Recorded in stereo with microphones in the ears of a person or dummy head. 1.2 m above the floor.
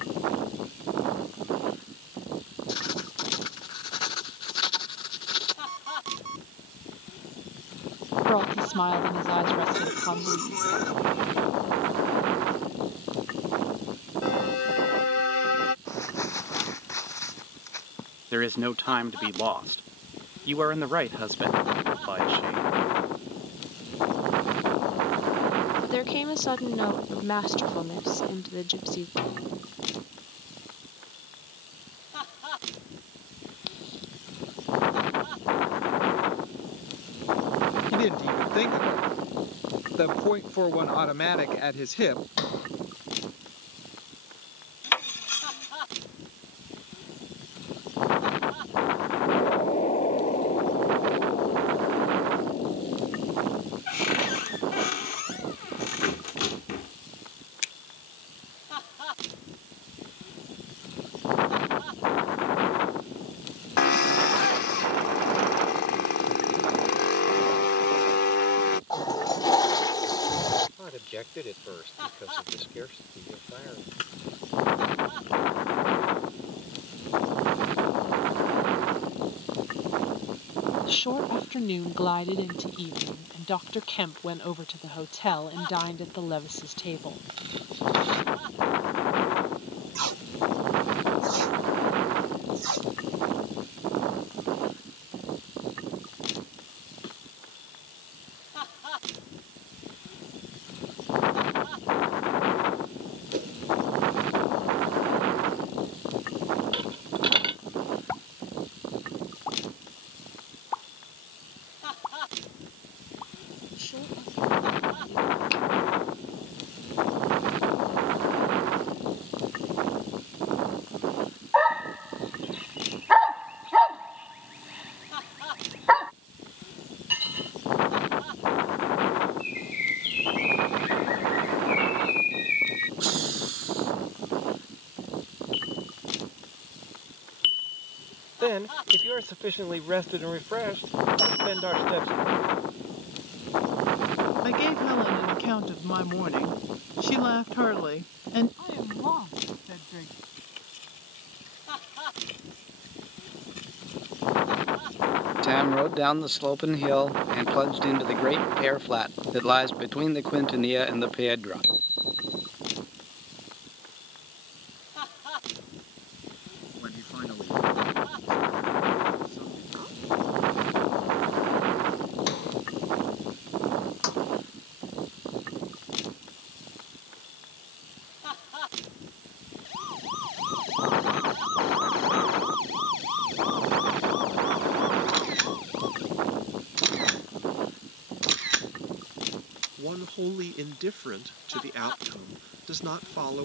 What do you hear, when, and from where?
2.7 s writing: 25° left (ahead or behind)
5.7 s an alarm clock: 30° right (ahead or behind)
8.3 s a woman speaking: 30° left (ahead or behind)
9.7 s a cough: 60° left (ahead or behind)
14.2 s a violin: 85° left
15.8 s crumpling: 15° left (ahead or behind)
18.3 s a man speaking: 15° right (ahead or behind)
25.8 s a woman speaking: 20° left (ahead or behind)
29.2 s a snare drum: 50° left (ahead or behind)
33.7 s a crack: 65° left (ahead or behind)
37.9 s a woman speaking: 55° left (ahead or behind)
42.4 s a sliding door: 60° left (ahead or behind)
44.8 s cutlery clinking: 10° left (ahead or behind)
49.3 s an explosion: 35° left (ahead or behind)
53.9 s a cupboard door: 45° left (ahead or behind)
57.6 s a finger snap: 35° left (ahead or behind)
63.8 s a drill: 50° left (ahead or behind)
68.9 s a toilet flushing: 20° left (ahead or behind)
70.8 s a man speaking: 5° left (ahead or behind)
73.9 s crushing: 40° left (ahead or behind)
80.8 s a woman speaking: 30° left (ahead or behind)
87.3 s tearing paper: 30° right (ahead or behind)
90.0 s tape being pulled: 85° right
97.0 s a thud: 30° left (ahead or behind)
103.3 s a whoosh: 45° right (ahead or behind)
106.7 s a dropped coin: 25° right (ahead or behind)
108.1 s a pop: 15° left (ahead or behind)
113.7 s a woman speaking: 85° left
115.5 s a finger snap: 55° left (ahead or behind)
121.5 s a dog barking: centre (ahead or behind)
127.1 s dishes clattering: 10° right (ahead or behind)
129.4 s a bird: 45° left (ahead or behind)
133.0 s laughter: 65° right (ahead or behind)
135.5 s a bell: 40° left (ahead or behind)
138.4 s a man speaking: 15° right (ahead or behind)
141.2 s a bell: 25° left (ahead or behind)
144.4 s a woman speaking: 65° left (ahead or behind)
148.6 s a woman speaking: 65° left (ahead or behind)
150.3 s keys jangling: 40° left (ahead or behind)
155.4 s a man speaking: centre (ahead or behind)
161.6 s a bicycle bell: 10° right (ahead or behind)
166.8 s a man speaking: 80° left
169.7 s a clink: 25° right (ahead or behind)
172.3 s a sliding door: 50° left (ahead or behind)
174.0 s a snare drum: 85° left
179.7 s a siren: 80° left; by 186.1 s 75° left (ahead or behind)
185.1 s a camera shutter: 55° right (ahead or behind)
189.8 s a man speaking: 65° right (ahead or behind)